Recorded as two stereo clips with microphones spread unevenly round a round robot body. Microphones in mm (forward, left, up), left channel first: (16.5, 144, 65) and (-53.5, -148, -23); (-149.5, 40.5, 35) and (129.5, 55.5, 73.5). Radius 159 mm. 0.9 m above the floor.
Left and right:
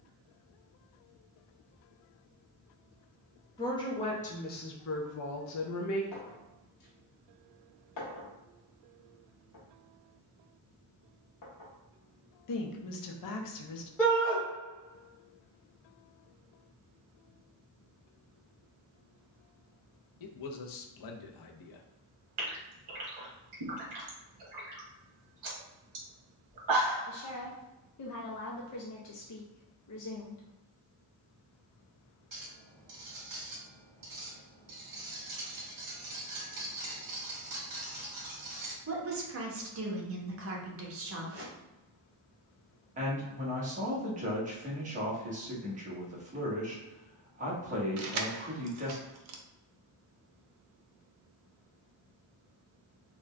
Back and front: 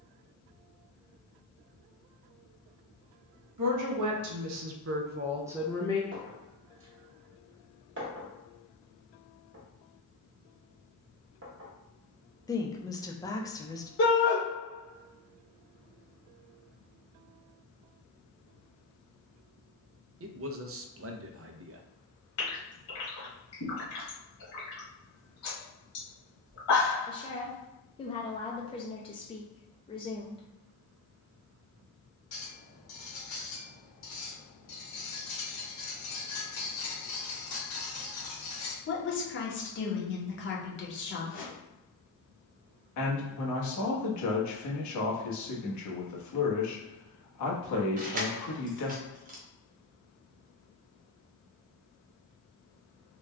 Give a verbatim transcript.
Roger went to Missus Bergwald's and remained. Think Mister Baxter is. It was a splendid idea. The sheriff, who had allowed the prisoner to speak, resumed. What was Christ doing in the carpenter's shop? And when I saw the judge finish off his signature with a flourish, I played a pretty des-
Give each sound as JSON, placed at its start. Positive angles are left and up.
{"t": 3.6, "sound": "a woman speaking", "azimuth_deg": -10, "distance_m": 1.1}
{"t": 6.1, "sound": "a clink", "azimuth_deg": 50, "distance_m": 1.1}
{"t": 12.5, "sound": "a woman speaking", "azimuth_deg": 110, "distance_m": 0.7}
{"t": 14.0, "sound": "a shout", "azimuth_deg": 170, "distance_m": 1.5}
{"t": 20.2, "sound": "a man speaking", "azimuth_deg": 45, "distance_m": 0.6}
{"t": 22.4, "sound": "a gasp", "azimuth_deg": -130, "distance_m": 1.9}
{"t": 27.1, "sound": "a woman speaking", "azimuth_deg": 120, "distance_m": 0.6}
{"t": 32.3, "sound": "a clink", "azimuth_deg": -135, "distance_m": 1.7}
{"t": 38.9, "sound": "a woman speaking", "azimuth_deg": -135, "distance_m": 1.0}
{"t": 41.3, "sound": "a whoosh", "azimuth_deg": -155, "distance_m": 1.6}
{"t": 43.0, "sound": "a man speaking", "azimuth_deg": -165, "distance_m": 1.3}
{"t": 48.0, "sound": "keys jangling", "azimuth_deg": -60, "distance_m": 0.5}